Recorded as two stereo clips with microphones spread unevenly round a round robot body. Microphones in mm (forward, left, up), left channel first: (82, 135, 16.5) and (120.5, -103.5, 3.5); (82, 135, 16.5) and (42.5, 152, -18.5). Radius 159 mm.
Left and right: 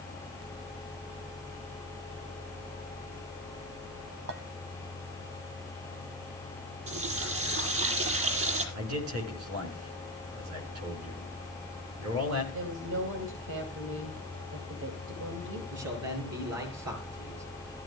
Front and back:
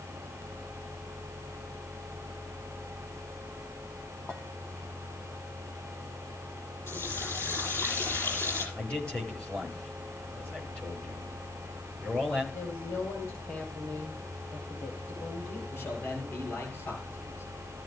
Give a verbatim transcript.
I did take his lunch, as I told you. They're all at... There was no one to care for me but the victim on duty. We shall then be like foxes.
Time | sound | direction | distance
4.3 | a clink | 120° right | 1.4 m
6.9 | a running tap | 55° right | 7 m
8.8 | a man speaking | 120° right | 5 m
12.5 | a woman speaking | 95° right | 2.5 m
15.7 | a man speaking | 70° right | 5.5 m